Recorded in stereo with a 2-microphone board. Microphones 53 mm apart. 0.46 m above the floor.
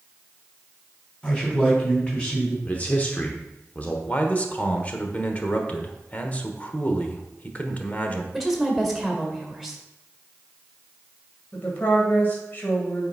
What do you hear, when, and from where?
1.2 s a man speaking: 20° left (ahead or behind), 3.5 m
2.6 s a man speaking: 30° left (ahead or behind), 0.9 m
4.1 s a man speaking: 25° left (ahead or behind), 1.1 m
8.3 s a woman speaking: centre (ahead or behind), 2.0 m
11.5 s a woman speaking: 35° left (ahead or behind), 2.5 m